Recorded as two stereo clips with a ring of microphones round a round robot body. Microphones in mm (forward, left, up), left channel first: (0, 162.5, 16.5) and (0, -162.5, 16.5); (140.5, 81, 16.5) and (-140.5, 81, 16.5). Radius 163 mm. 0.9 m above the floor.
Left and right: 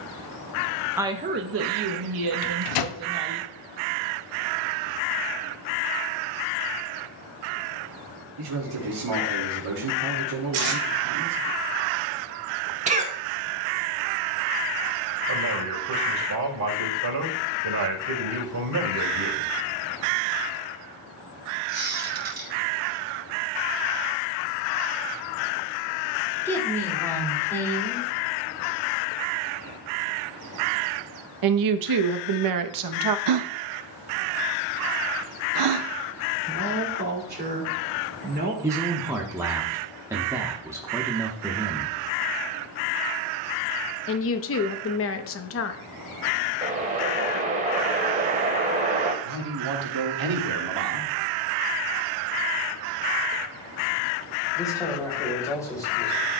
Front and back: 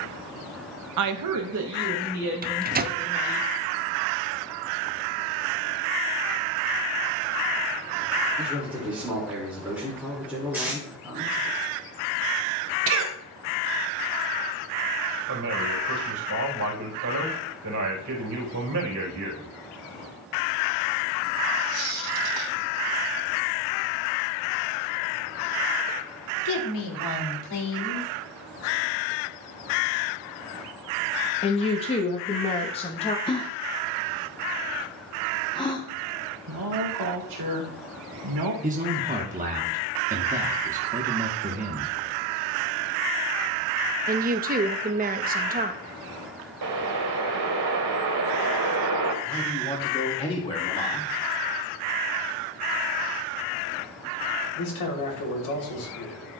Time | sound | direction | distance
1.0 | a woman speaking | 175° right | 0.6 m
2.4 | a microwave | 120° left | 0.6 m
8.4 | a man speaking | 95° right | 2.0 m
10.5 | tape being pulled | 95° right | 1.9 m
12.9 | a cough | 155° right | 1.2 m
15.3 | a man speaking | 130° right | 3.5 m
21.7 | a squeak | 155° right | 3.5 m
26.4 | a woman speaking | 10° left | 2 m
31.4 | a woman speaking | 70° right | 0.8 m
33.3 | a gasp | 75° right | 0.6 m
36.5 | a woman speaking | 150° right | 2.5 m
38.6 | a man speaking | 160° right | 0.9 m
44.1 | a woman speaking | 130° left | 0.8 m
46.6 | a whoosh | 155° right | 1.2 m
49.2 | a man speaking | 75° right | 1.6 m
54.5 | a man speaking | 10° left | 3 m